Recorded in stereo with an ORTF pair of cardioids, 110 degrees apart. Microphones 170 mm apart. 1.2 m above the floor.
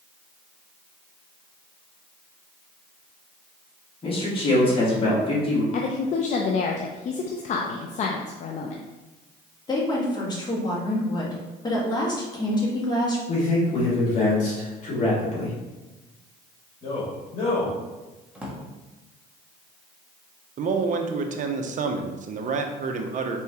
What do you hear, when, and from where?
4.0 s a man speaking: 35° left, 1.8 m
5.7 s a woman speaking: 45° left, 0.5 m
9.7 s a woman speaking: 25° left, 1.6 m
13.3 s a man speaking: 45° left, 1.9 m
16.8 s a man speaking: 45° left, 2 m
18.4 s a drawer: 10° right, 1.1 m
20.6 s a man speaking: 50° right, 0.6 m